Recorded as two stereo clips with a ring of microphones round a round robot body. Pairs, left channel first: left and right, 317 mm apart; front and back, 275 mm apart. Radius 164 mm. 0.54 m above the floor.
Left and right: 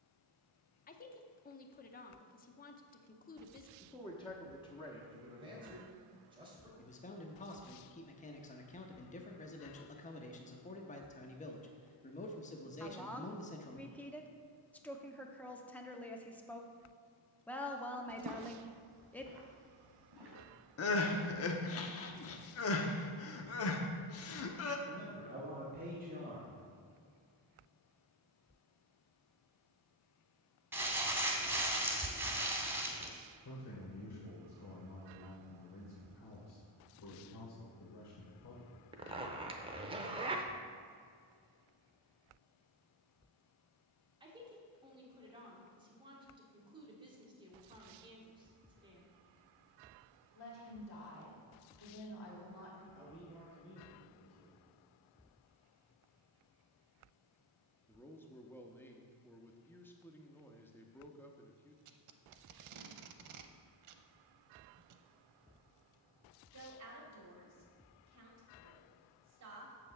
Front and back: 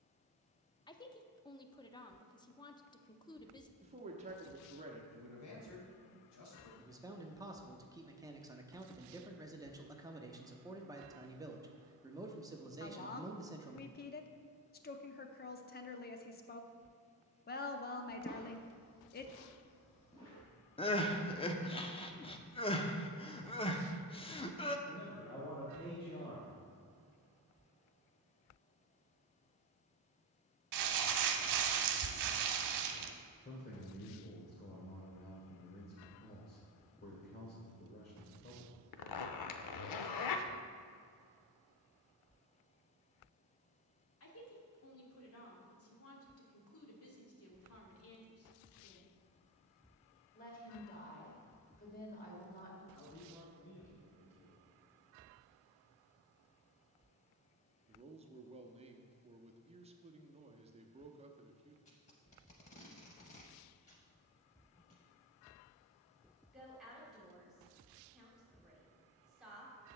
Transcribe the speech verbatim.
I think he only put it on because he wanted to conclude a business. Before we check if it's ready, you would have answered. It was found impossible to keep mechanics on account of indifferent residential accommodation supported by the tiny village, remote from civilization among the central... repeated, stroking her curls tenderly as he spoke. Well, well, my darling, it... Remember, I want a page arm. Something unusual is going on in Mountain Dorinsky House, First Consul of the Russian Republic. I think he only put it on because he wanted to conclude a business deal with Farmer Andrews. There. Let him die, for then I will not be... How do you like me, Matilda? The roles were well named, for with ear-splitting noise they broke up in the kitchen. Go out of doors, count three. Stop,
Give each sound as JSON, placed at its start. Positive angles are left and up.
{"t": 0.9, "sound": "a woman speaking", "azimuth_deg": 60, "distance_m": 0.7}
{"t": 3.8, "sound": "a man speaking", "azimuth_deg": 150, "distance_m": 1.0}
{"t": 5.1, "sound": "a man speaking", "azimuth_deg": -15, "distance_m": 2.5}
{"t": 6.8, "sound": "a man speaking", "azimuth_deg": 120, "distance_m": 0.8}
{"t": 12.8, "sound": "a woman speaking", "azimuth_deg": 10, "distance_m": 0.7}
{"t": 18.2, "sound": "footsteps", "azimuth_deg": -65, "distance_m": 1.0}
{"t": 20.8, "sound": "crying", "azimuth_deg": 65, "distance_m": 0.8}
{"t": 24.9, "sound": "a man speaking", "azimuth_deg": -55, "distance_m": 1.3}
{"t": 30.7, "sound": "crumpling", "azimuth_deg": -175, "distance_m": 0.7}
{"t": 33.5, "sound": "a man speaking", "azimuth_deg": 55, "distance_m": 1.6}
{"t": 38.9, "sound": "a zipper", "azimuth_deg": -15, "distance_m": 0.6}
{"t": 44.2, "sound": "a woman speaking", "azimuth_deg": -20, "distance_m": 1.8}
{"t": 50.4, "sound": "a woman speaking", "azimuth_deg": 55, "distance_m": 2.5}
{"t": 52.9, "sound": "a man speaking", "azimuth_deg": -20, "distance_m": 1.8}
{"t": 57.9, "sound": "a man speaking", "azimuth_deg": 160, "distance_m": 0.7}
{"t": 61.9, "sound": "tape being pulled", "azimuth_deg": -65, "distance_m": 0.5}
{"t": 66.5, "sound": "a woman speaking", "azimuth_deg": -90, "distance_m": 1.9}